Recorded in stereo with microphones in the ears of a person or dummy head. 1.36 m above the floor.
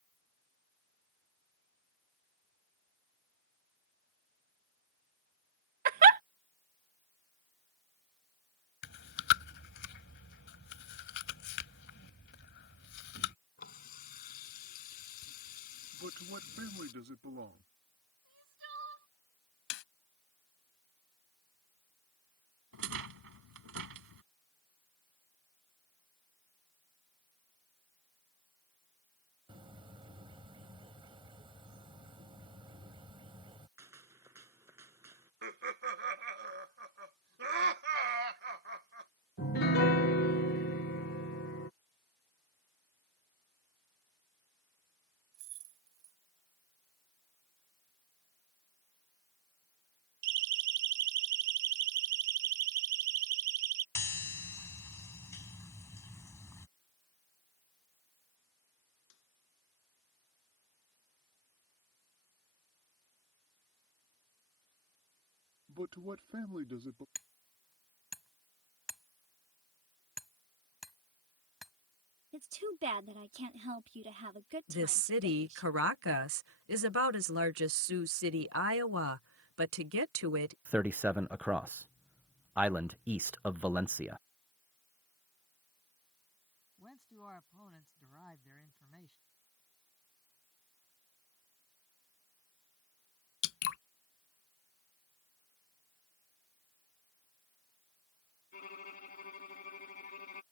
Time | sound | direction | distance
5.8 | a giggle | 35° right (ahead or behind) | ?
8.8 | chewing | 60° left (ahead or behind) | ?
13.6 | a running tap | 50° left (ahead or behind) | ?
15.9 | a man speaking | 50° right (ahead or behind) | ?
18.2 | crying | 75° right (ahead or behind) | ?
19.7 | a snare drum | 80° left | ?
22.7 | a rattle | 75° right (ahead or behind) | ?
29.5 | a bird | 30° right (ahead or behind) | ?
33.8 | a gunshot | 10° right (ahead or behind) | ?
35.4 | laughter | 60° right (ahead or behind) | ?
39.4 | a piano | 55° left (ahead or behind) | ?
45.3 | keys jangling | 80° right | ?
50.2 | a siren | 65° right (ahead or behind) | ?
54.0 | a chime | 15° left (ahead or behind) | ?
59.1 | a snare drum | 70° left (ahead or behind) | ?
65.7 | a man speaking | 25° right (ahead or behind) | ?
67.2 | hammering | centre (ahead or behind) | ?
72.3 | a woman speaking | 40° right (ahead or behind) | ?
74.7 | a woman speaking | 75° right (ahead or behind) | ?
80.7 | a man speaking | 5° right (ahead or behind) | ?
86.8 | a man speaking | 5° left (ahead or behind) | ?
93.4 | dripping | 65° left (ahead or behind) | ?
98.5 | a violin | 45° left (ahead or behind) | ?